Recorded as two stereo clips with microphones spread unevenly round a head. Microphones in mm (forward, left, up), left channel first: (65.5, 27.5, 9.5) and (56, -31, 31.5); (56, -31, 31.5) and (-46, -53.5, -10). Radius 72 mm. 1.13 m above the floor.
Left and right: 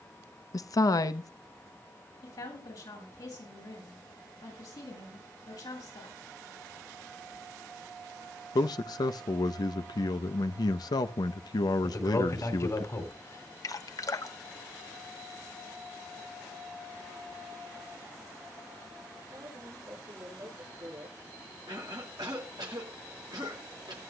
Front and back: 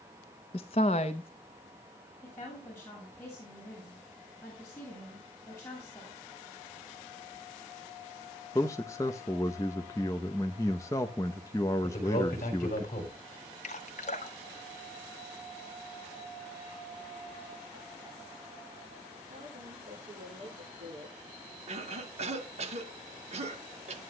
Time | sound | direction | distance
0.5 | a woman speaking | 65° left | 0.7 m
2.2 | a woman speaking | 85° left | 8.5 m
8.6 | a man speaking | 80° left | 0.7 m
11.8 | a man speaking | 45° left | 3 m
13.6 | dripping | 60° left | 1.0 m
19.3 | a woman speaking | 150° right | 8.5 m
21.7 | a cough | 155° right | 2 m